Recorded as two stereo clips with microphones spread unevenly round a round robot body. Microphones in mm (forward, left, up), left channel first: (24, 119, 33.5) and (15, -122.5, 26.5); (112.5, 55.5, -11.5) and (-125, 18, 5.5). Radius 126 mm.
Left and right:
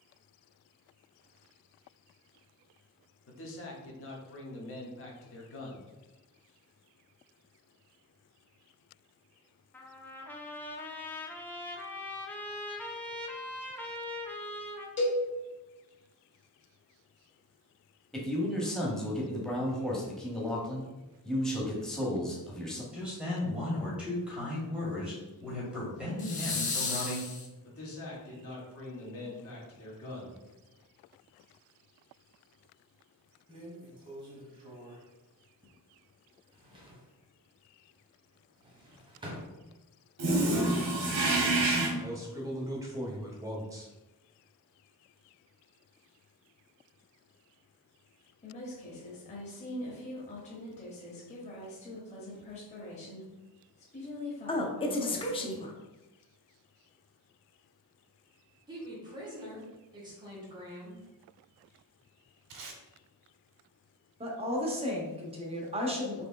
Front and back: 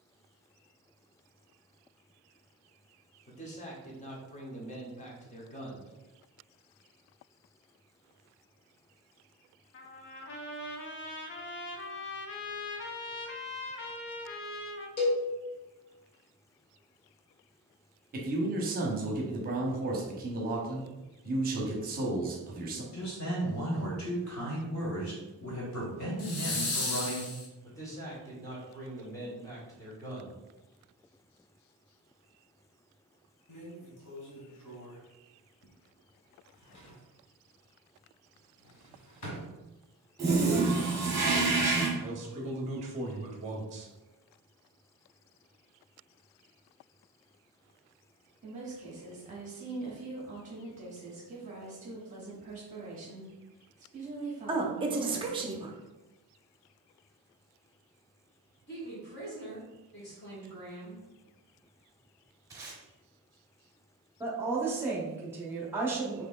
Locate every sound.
3.3 s a man speaking: 65° left, 1.1 m
9.7 s a trumpet: 5° left, 0.6 m
15.0 s a cowbell: 55° left, 1.6 m
18.1 s a man speaking: 175° left, 1.0 m
22.9 s a man speaking: 5° right, 2 m
26.2 s a hiss: 30° left, 0.9 m
27.6 s a man speaking: 80° left, 1.8 m
33.5 s a drawer: 20° right, 1.2 m
40.2 s a toilet flushing: 95° right, 1.3 m
42.0 s a man speaking: 145° right, 0.8 m
48.4 s a woman speaking: 140° left, 1.1 m
54.5 s a woman speaking: 135° left, 0.7 m
58.7 s a woman speaking: 25° right, 1.8 m
62.5 s tape being pulled: 95° right, 0.8 m
64.2 s a woman speaking: 95° right, 0.9 m